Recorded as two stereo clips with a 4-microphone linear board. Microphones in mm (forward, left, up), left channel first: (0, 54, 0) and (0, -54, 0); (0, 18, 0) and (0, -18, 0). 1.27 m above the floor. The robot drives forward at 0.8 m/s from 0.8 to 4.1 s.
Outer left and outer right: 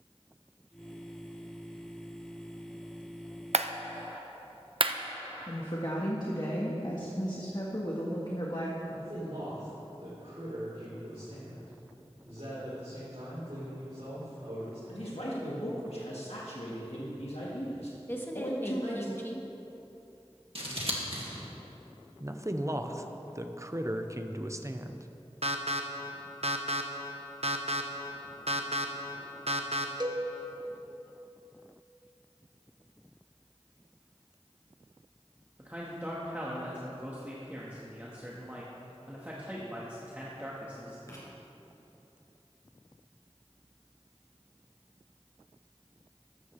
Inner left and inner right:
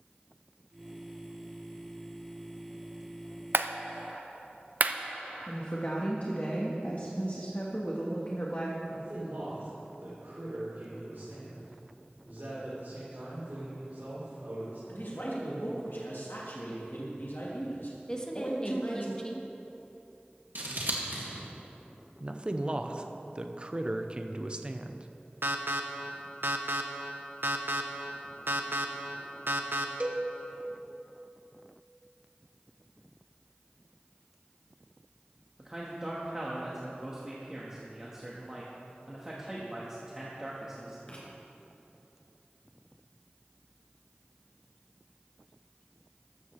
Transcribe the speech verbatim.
And forgetting today, asked Missus Pepper with a look in her black eye. In loft, the critter able to stand. Zeb at the same time gleaned the result from Otis. And he's writing a book which has saturated him with these ideas. Isn't it a beauty? Nothing loth, the critter came to a stand. A kind of dark pallor lends him a ghostly appearance in the uncertain light, an effect heightened by the satanic darkness in his thinking.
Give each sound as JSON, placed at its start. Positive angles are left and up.
{"t": 3.5, "sound": "a clap", "side_deg": -80, "distance_m": 0.5}
{"t": 5.5, "sound": "a woman speaking", "side_deg": 45, "distance_m": 1.4}
{"t": 8.8, "sound": "a man speaking", "side_deg": -75, "distance_m": 4.0}
{"t": 14.9, "sound": "a man speaking", "side_deg": 70, "distance_m": 1.7}
{"t": 18.1, "sound": "a woman speaking", "side_deg": 20, "distance_m": 1.4}
{"t": 20.6, "sound": "scissors", "side_deg": -60, "distance_m": 2.0}
{"t": 22.2, "sound": "a man speaking", "side_deg": -25, "distance_m": 0.7}
{"t": 25.4, "sound": "an alarm", "side_deg": -70, "distance_m": 0.9}
{"t": 30.0, "sound": "a cowbell", "side_deg": -40, "distance_m": 1.2}
{"t": 35.6, "sound": "a man speaking", "side_deg": -15, "distance_m": 1.4}
{"t": 41.1, "sound": "writing", "side_deg": 30, "distance_m": 3.0}